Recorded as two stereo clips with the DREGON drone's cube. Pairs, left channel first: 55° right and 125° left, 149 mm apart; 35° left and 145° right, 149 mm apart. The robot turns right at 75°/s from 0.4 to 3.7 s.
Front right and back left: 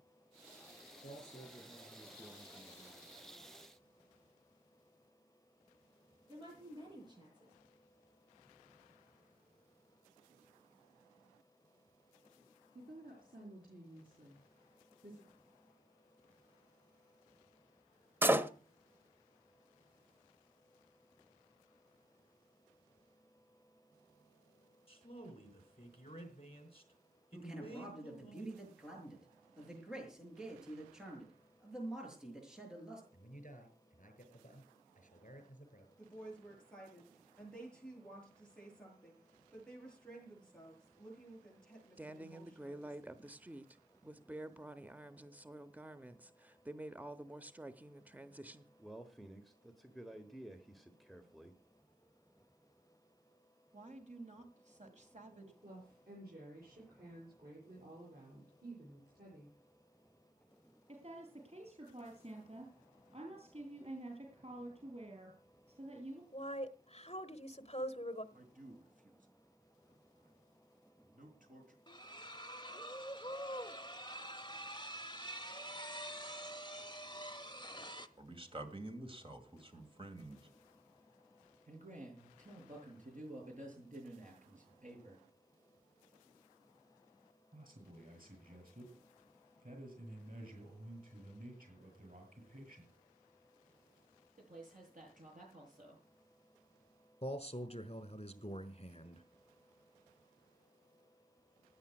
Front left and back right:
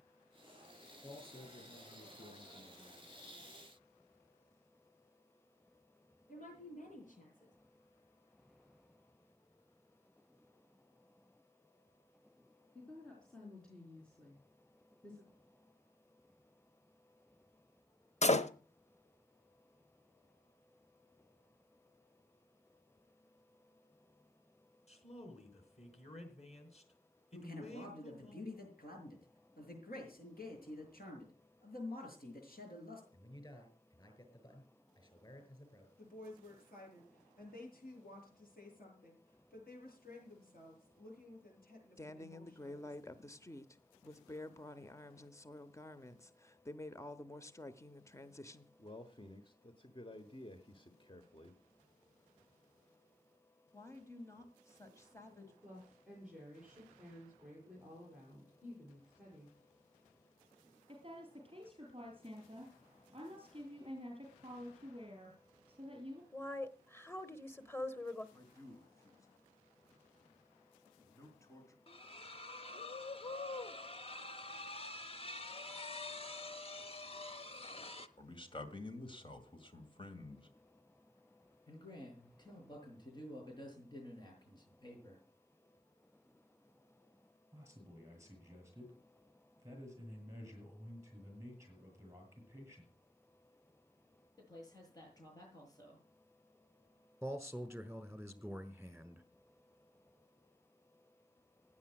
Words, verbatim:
Paul says that how he was born into his life. There might be many chances. The thing about simultaneously is slowly the figure advanced. Who can have robbed it of the beauty that gladdened it, of the grace and gaiety that charmed it, of the modesty that shed a lust. When you die, and I get the button, I shall wear it as a brooch. The boys were excited, and they too wanted to say something, but they restrained themselves, looking with intentness. Standing in the gray light of the street, with bare brawny arms and soiled garments, they made all the more striking the transition. Well, Phoenix, that's a good idea, he said carefully. Why do not such savage... Fluff and Jerry shook hands gravely all around, even with Teddy. If that is the case, replied Santa, I must give you a magic collar to wear, so that you... Why, how did you suppose we were going... I do, no torture. I'll be stopping in the South with some friends. And Graham, tell Buckham to do up a dozen dinner napkins and paper. Possibly, I suggested. That is in a measure owing to the nature of their occupation. The place has that drawback also. Paul Soldier held out his gory hand.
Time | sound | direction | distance
1.0 | a man speaking | 45° right | 6 m
6.3 | a woman speaking | 65° left | 8 m
12.8 | a woman speaking | 120° left | 4 m
18.2 | a door slam | 55° left | 0.8 m
24.9 | a man speaking | 5° right | 4.5 m
27.3 | a man speaking | 40° left | 7 m
33.1 | a man speaking | 25° right | 6.5 m
36.0 | a woman speaking | 30° left | 8 m
42.0 | a woman speaking | 65° left | 0.8 m
48.8 | a man speaking | 35° left | 1.4 m
53.7 | a woman speaking | 100° left | 2.5 m
55.6 | a woman speaking | 130° left | 7.5 m
60.9 | a woman speaking | 165° left | 3.5 m
66.3 | a woman speaking | 35° right | 1.2 m
68.3 | a man speaking | 100° left | 4 m
71.9 | a splash | 5° right | 1.0 m
78.2 | a man speaking | 80° left | 2.5 m
81.7 | a man speaking | 95° left | 9 m
87.5 | a man speaking | 145° left | 8.5 m
94.4 | a woman speaking | 100° left | 9.5 m
97.2 | a man speaking | 60° right | 1.4 m